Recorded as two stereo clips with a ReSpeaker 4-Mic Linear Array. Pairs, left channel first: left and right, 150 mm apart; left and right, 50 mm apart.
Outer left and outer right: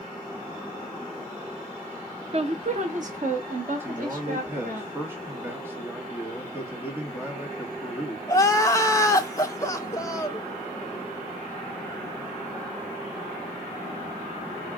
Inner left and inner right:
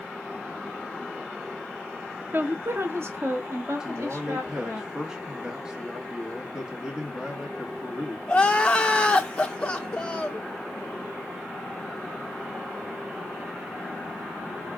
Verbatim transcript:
So he put on his coat and buckled his strap around. First combats the idea that the living dialect of Peru. Ah!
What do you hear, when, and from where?
2.3 s a woman speaking: 40° right (ahead or behind), 0.5 m; by 4.8 s 65° right (ahead or behind), 2.5 m
3.8 s a man speaking: 15° right (ahead or behind), 1.5 m
8.3 s crying: 20° left (ahead or behind), 0.9 m